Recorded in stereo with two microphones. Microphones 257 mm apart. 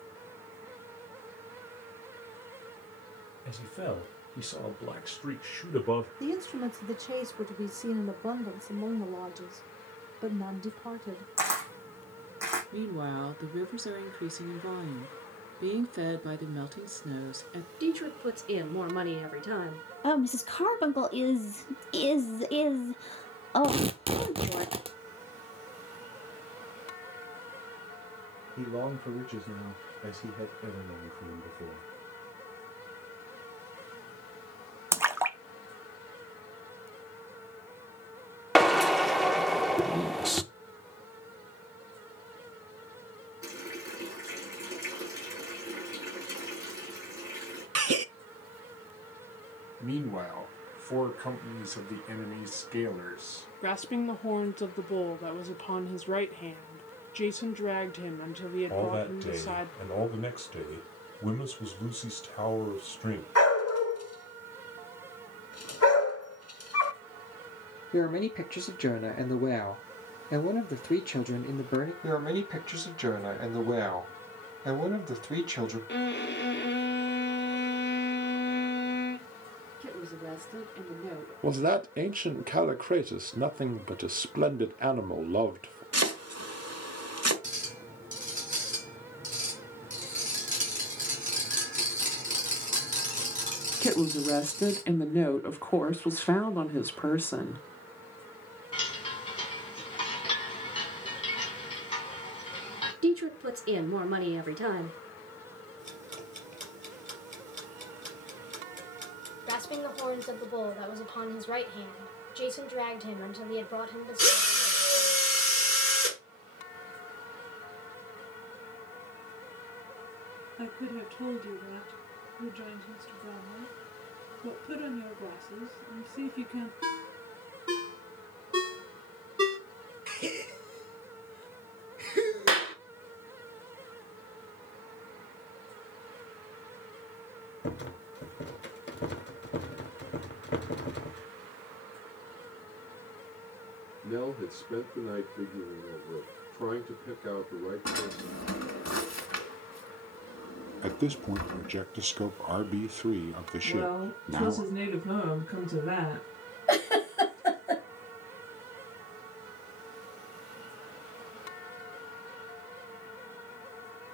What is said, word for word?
As he fell, he saw a black streak shoot above. The instruments of the chase were to be seen in abundance among the lodges, but none departed. Meanwhile, the rivers are increasing in volume, being fed by the melting snows. And Dietrich puts in more money every time. Oh, Missus Carbuncle is... is... is... Oh, what? He longed for riches now, as he had ever longed for them before. Meanwhile, four companies of the enemy's scalers, grasping the horns of the bull that was upon his right hand, Jason dragged him until he had all brought him day, beside. And all the next day, Wemyss was Lucy's tower of strength. There are many pictures of Jonah and the whale, and one of the three children in the burning. There are many pictures of Jonah and the whale, and one of the three children. Kit was arrested, and the note. Was that ancient Callicratus nothing but a splendid animal loved for? Kit was arrested, and the note, of course, was found on his person. Dietrich puts in more money every time. Grasping the horns of the bull that was upon his right hand, Jason dragged him until he had brought him beside. I could have told you that, rejoined Mister Brownlow, but put on your glasses and see if you can... Nell had spent the night figuring over it, trying to pick out the right person. At this point, projectoscope R B three of the ship. Well, twas his native home, come to that.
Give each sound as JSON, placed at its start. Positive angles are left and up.
{"t": 3.5, "sound": "a man speaking", "side_deg": 30, "distance_m": 2.5}
{"t": 6.2, "sound": "a woman speaking", "side_deg": -15, "distance_m": 1.2}
{"t": 11.4, "sound": "a camera shutter", "side_deg": -10, "distance_m": 4.0}
{"t": 12.7, "sound": "a woman speaking", "side_deg": -50, "distance_m": 1.0}
{"t": 17.8, "sound": "a woman speaking", "side_deg": -60, "distance_m": 1.5}
{"t": 20.0, "sound": "a woman speaking", "side_deg": 25, "distance_m": 1.0}
{"t": 23.6, "sound": "tearing paper", "side_deg": -25, "distance_m": 0.5}
{"t": 28.6, "sound": "a man speaking", "side_deg": -25, "distance_m": 2.5}
{"t": 34.9, "sound": "a splash", "side_deg": -10, "distance_m": 0.5}
{"t": 38.5, "sound": "a drill", "side_deg": 0, "distance_m": 0.7}
{"t": 43.4, "sound": "a running tap", "side_deg": -15, "distance_m": 5.5}
{"t": 47.8, "sound": "a gasp", "side_deg": -70, "distance_m": 0.6}
{"t": 49.8, "sound": "a man speaking", "side_deg": -10, "distance_m": 3.5}
{"t": 53.6, "sound": "a woman speaking", "side_deg": 30, "distance_m": 0.7}
{"t": 58.7, "sound": "a man speaking", "side_deg": 25, "distance_m": 3.0}
{"t": 63.4, "sound": "a dog barking", "side_deg": 70, "distance_m": 0.7}
{"t": 67.9, "sound": "a man speaking", "side_deg": 35, "distance_m": 1.0}
{"t": 72.0, "sound": "a man speaking", "side_deg": -15, "distance_m": 3.5}
{"t": 75.9, "sound": "a violin", "side_deg": 45, "distance_m": 0.7}
{"t": 79.8, "sound": "a woman speaking", "side_deg": -5, "distance_m": 5.5}
{"t": 81.4, "sound": "a man speaking", "side_deg": -35, "distance_m": 1.0}
{"t": 85.9, "sound": "chopping", "side_deg": -75, "distance_m": 1.6}
{"t": 87.4, "sound": "a clink", "side_deg": -30, "distance_m": 3.5}
{"t": 93.8, "sound": "a woman speaking", "side_deg": 10, "distance_m": 1.2}
{"t": 98.7, "sound": "a chime", "side_deg": 20, "distance_m": 4.0}
{"t": 103.0, "sound": "a woman speaking", "side_deg": -55, "distance_m": 1.4}
{"t": 105.8, "sound": "ticking", "side_deg": -30, "distance_m": 4.0}
{"t": 109.5, "sound": "a woman speaking", "side_deg": 20, "distance_m": 3.0}
{"t": 114.2, "sound": "a drill", "side_deg": 55, "distance_m": 1.5}
{"t": 120.6, "sound": "a woman speaking", "side_deg": -30, "distance_m": 4.5}
{"t": 126.8, "sound": "a ringtone", "side_deg": -20, "distance_m": 3.0}
{"t": 130.1, "sound": "a gasp", "side_deg": -35, "distance_m": 1.4}
{"t": 132.5, "sound": "a clap", "side_deg": -55, "distance_m": 1.5}
{"t": 137.6, "sound": "a rattle", "side_deg": 45, "distance_m": 0.9}
{"t": 144.0, "sound": "a man speaking", "side_deg": -10, "distance_m": 5.0}
{"t": 147.8, "sound": "a drawer", "side_deg": 80, "distance_m": 1.7}
{"t": 150.8, "sound": "a man speaking", "side_deg": -25, "distance_m": 0.9}
{"t": 153.6, "sound": "a woman speaking", "side_deg": -30, "distance_m": 4.0}
{"t": 156.7, "sound": "a giggle", "side_deg": 10, "distance_m": 3.5}